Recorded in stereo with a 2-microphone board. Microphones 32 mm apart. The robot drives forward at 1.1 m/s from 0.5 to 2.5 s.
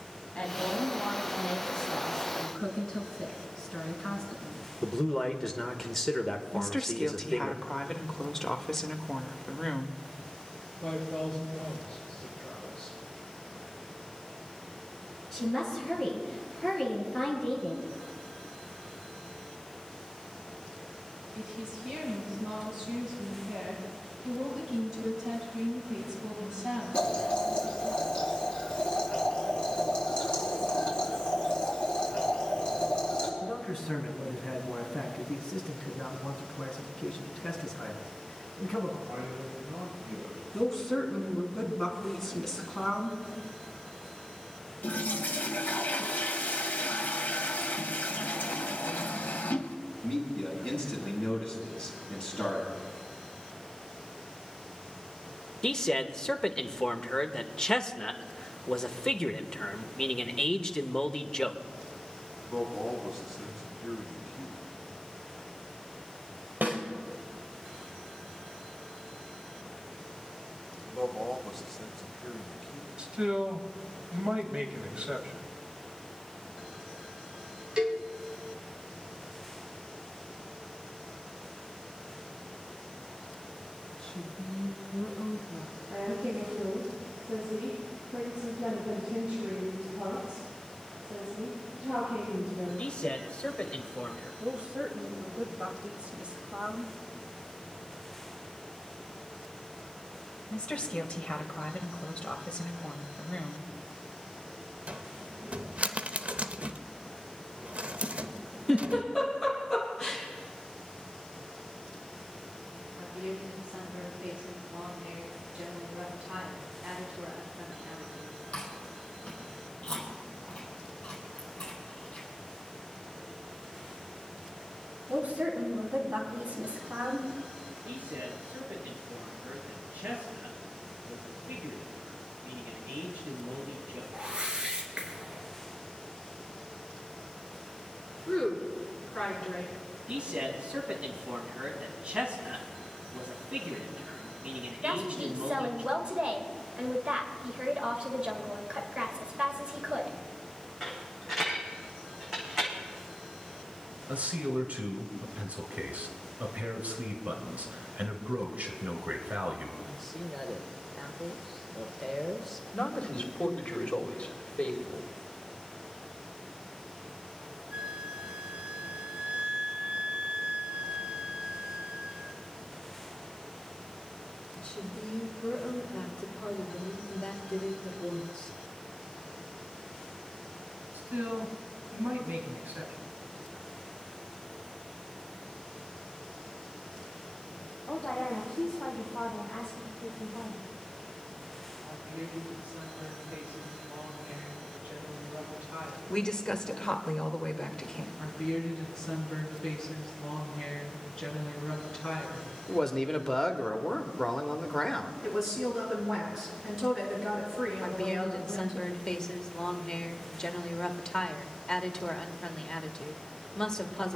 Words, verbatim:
Add boiling water and maple sauce and cook until thick, stirring constantly. The blue light does not consider that pharmacy Mister Skeelty had a private enclosed office in a corner of the room. Five thousand dollars, said Charles. She must hurry. Hurry and find David. If his hearing is not seriously impaired, he will begin to attach green plates for the sound. The doctor's sermon would have had more effect if the assistant could not once or twice on occasion test his height and come up. Those certainly were good buckwheats, Mister Clown. Media instantly noticed this and startled. She said the serpent informed her that chestnut was a figurative term, meaning an aged and moldy joke. Above all was a sense of fury and humor. Above all was a sense of fury and humor. Still, you might make an exception. He said the serpent informed her. Oh, certainly were good buckwheats, Miss Clown. Mister Skeelty had a private enclosed office in a corner of the room. Oh, certainly were good buckwheats, Miss Clown. He said serpent informed her that chestnut was a figurative, meaning an aged and moldy joke. Rude, cried Drake. He said serpent informed her that chestnut was a figurative term, meaning an aged and moldy joke. Selling well today, and with that, he hurried off to the jungle and cut grass as fast as he could. A seal or two, a pencil case, a pair of sleeve buttons, and a brooch of no great value. I see nothing. Apples, no pears. Not that his portraiture is always faithful. It should be her own act to pardon them in that giving of words. Still, you might make an exception. Oh, Diana, please find your father and ask him to please come home. We discussed it hotly all the way back to camp. Our bearded and sunburned faces, long hair, generally rough attire. There wasn't even a bug or a worm crawling on the ground. It was sealed up in wax, and Toda had got it free. Our bearded and sunburned faces, long hair, generally rough attire, added to our unfriendly attitude, must have puzzled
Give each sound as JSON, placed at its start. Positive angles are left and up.
{"t": 0.3, "sound": "a woman speaking", "side_deg": 35, "distance_m": 3.0}
{"t": 4.8, "sound": "a man speaking", "side_deg": 10, "distance_m": 1.0}
{"t": 6.5, "sound": "a woman speaking", "side_deg": 10, "distance_m": 0.9}
{"t": 10.8, "sound": "a man speaking", "side_deg": 30, "distance_m": 3.5}
{"t": 15.3, "sound": "a woman speaking", "side_deg": 10, "distance_m": 5.0}
{"t": 21.4, "sound": "a woman speaking", "side_deg": -10, "distance_m": 8.0}
{"t": 26.9, "sound": "boiling", "side_deg": 35, "distance_m": 5.0}
{"t": 33.4, "sound": "a man speaking", "side_deg": 25, "distance_m": 3.5}
{"t": 39.1, "sound": "a man speaking", "side_deg": -60, "distance_m": 6.5}
{"t": 40.5, "sound": "a woman speaking", "side_deg": 15, "distance_m": 3.0}
{"t": 44.8, "sound": "a toilet flushing", "side_deg": 70, "distance_m": 0.9}
{"t": 50.0, "sound": "a man speaking", "side_deg": 35, "distance_m": 8.0}
{"t": 55.6, "sound": "a man speaking", "side_deg": 25, "distance_m": 0.8}
{"t": 62.4, "sound": "a man speaking", "side_deg": 0, "distance_m": 4.0}
{"t": 66.6, "sound": "a snare drum", "side_deg": -60, "distance_m": 4.0}
{"t": 70.9, "sound": "a man speaking", "side_deg": 10, "distance_m": 1.3}
{"t": 73.0, "sound": "a man speaking", "side_deg": -25, "distance_m": 1.9}
{"t": 77.8, "sound": "a cowbell", "side_deg": -25, "distance_m": 3.0}
{"t": 83.9, "sound": "a woman speaking", "side_deg": 30, "distance_m": 3.0}
{"t": 85.9, "sound": "a woman speaking", "side_deg": -30, "distance_m": 7.5}
{"t": 92.8, "sound": "a man speaking", "side_deg": 30, "distance_m": 1.3}
{"t": 94.4, "sound": "a woman speaking", "side_deg": -30, "distance_m": 2.5}
{"t": 100.5, "sound": "a woman speaking", "side_deg": 45, "distance_m": 1.7}
{"t": 104.9, "sound": "a cupboard door", "side_deg": -45, "distance_m": 0.6}
{"t": 108.7, "sound": "a giggle", "side_deg": 15, "distance_m": 7.0}
{"t": 113.0, "sound": "a woman speaking", "side_deg": -35, "distance_m": 3.0}
{"t": 118.5, "sound": "chewing", "side_deg": 45, "distance_m": 5.0}
{"t": 125.1, "sound": "a woman speaking", "side_deg": -50, "distance_m": 3.0}
{"t": 127.8, "sound": "a man speaking", "side_deg": -70, "distance_m": 6.5}
{"t": 134.1, "sound": "a whoosh", "side_deg": -20, "distance_m": 2.5}
{"t": 138.3, "sound": "a woman speaking", "side_deg": 40, "distance_m": 4.5}
{"t": 140.1, "sound": "a man speaking", "side_deg": -30, "distance_m": 3.5}
{"t": 144.8, "sound": "a woman speaking", "side_deg": -30, "distance_m": 1.8}
{"t": 150.8, "sound": "a dropped coin", "side_deg": 10, "distance_m": 6.5}
{"t": 154.1, "sound": "a man speaking", "side_deg": -50, "distance_m": 2.5}
{"t": 159.8, "sound": "a man speaking", "side_deg": 5, "distance_m": 1.1}
{"t": 162.7, "sound": "a man speaking", "side_deg": 45, "distance_m": 1.8}
{"t": 167.7, "sound": "a flute", "side_deg": -45, "distance_m": 1.1}
{"t": 174.6, "sound": "a woman speaking", "side_deg": 45, "distance_m": 3.5}
{"t": 180.9, "sound": "a man speaking", "side_deg": -65, "distance_m": 3.5}
{"t": 187.9, "sound": "a woman speaking", "side_deg": 35, "distance_m": 2.0}
{"t": 191.8, "sound": "a woman speaking", "side_deg": -40, "distance_m": 8.0}
{"t": 196.1, "sound": "a woman speaking", "side_deg": 20, "distance_m": 1.4}
{"t": 198.2, "sound": "a woman speaking", "side_deg": 25, "distance_m": 4.5}
{"t": 202.7, "sound": "a man speaking", "side_deg": 15, "distance_m": 1.1}
{"t": 205.2, "sound": "a woman speaking", "side_deg": 0, "distance_m": 6.0}
{"t": 207.8, "sound": "a woman speaking", "side_deg": 25, "distance_m": 1.2}